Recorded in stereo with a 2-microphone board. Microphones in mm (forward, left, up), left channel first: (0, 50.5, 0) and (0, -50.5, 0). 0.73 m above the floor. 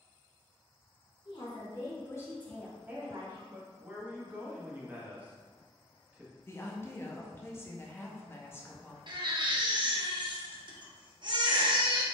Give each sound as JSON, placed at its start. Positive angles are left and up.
{"t": 1.2, "sound": "a woman speaking", "side_deg": 55, "distance_m": 1.9}
{"t": 3.5, "sound": "a man speaking", "side_deg": -15, "distance_m": 1.0}
{"t": 6.5, "sound": "a woman speaking", "side_deg": 25, "distance_m": 0.7}
{"t": 9.1, "sound": "a baby crying", "side_deg": -50, "distance_m": 0.7}